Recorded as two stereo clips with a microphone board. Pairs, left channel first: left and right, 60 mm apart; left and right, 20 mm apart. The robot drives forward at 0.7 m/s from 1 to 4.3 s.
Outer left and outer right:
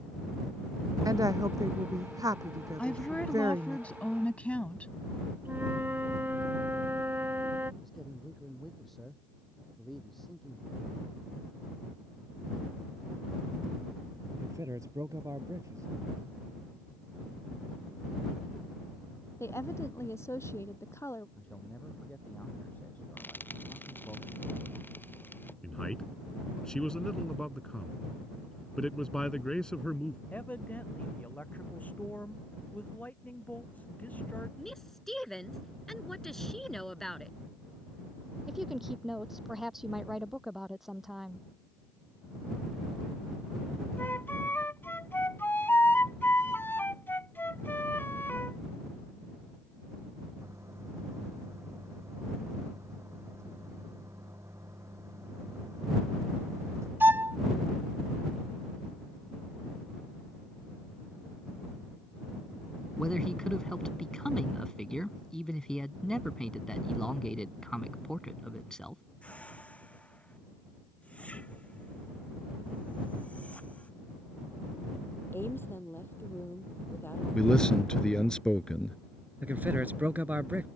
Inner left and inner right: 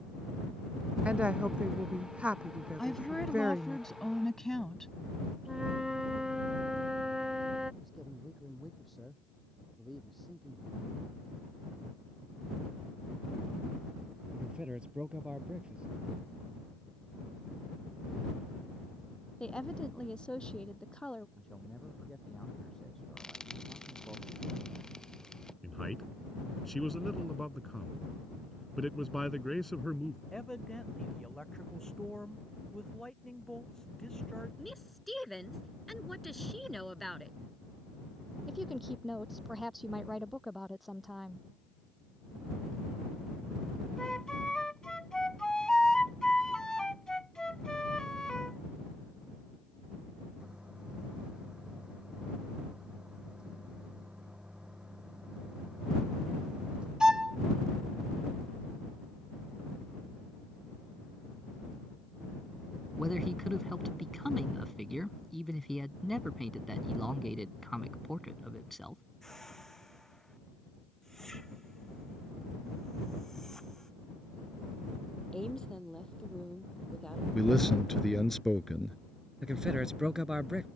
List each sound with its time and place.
1.1 s a woman speaking: 80° right
2.8 s a woman speaking: 20° left (ahead or behind); by 4.9 s 25° left (ahead or behind)
5.5 s a flute: 35° right (ahead or behind)
7.8 s a man speaking: centre (ahead or behind)
14.3 s a man speaking: 60° right (ahead or behind)
19.4 s a woman speaking: 50° left (ahead or behind)
21.4 s a man speaking: 30° left (ahead or behind)
23.2 s frying: 35° left (ahead or behind)
25.6 s a man speaking: 10° left (ahead or behind)
30.3 s a man speaking: 25° left (ahead or behind)
34.6 s a woman speaking: 5° left (ahead or behind)
38.5 s a woman speaking: 5° right (ahead or behind)
44.0 s a flute: 35° left (ahead or behind)
50.4 s a microwave: 50° right (ahead or behind)
57.0 s a violin: 40° right (ahead or behind)
63.0 s a man speaking: 10° left (ahead or behind)
69.2 s a whoosh: 25° left (ahead or behind)
75.3 s a woman speaking: 35° left (ahead or behind)
77.3 s a man speaking: 15° left (ahead or behind)
79.4 s a man speaking: 25° right (ahead or behind)